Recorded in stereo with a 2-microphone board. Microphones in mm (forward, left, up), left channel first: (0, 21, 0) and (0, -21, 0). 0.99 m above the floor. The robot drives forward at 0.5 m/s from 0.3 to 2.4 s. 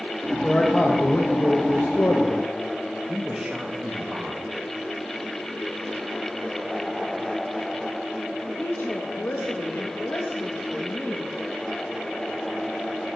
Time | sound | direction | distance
0.3 | a man speaking | 30° left (ahead or behind) | 1.2 m
3.1 | a man speaking | 15° right (ahead or behind) | 1.1 m
8.6 | a woman speaking | 60° left (ahead or behind) | 1.2 m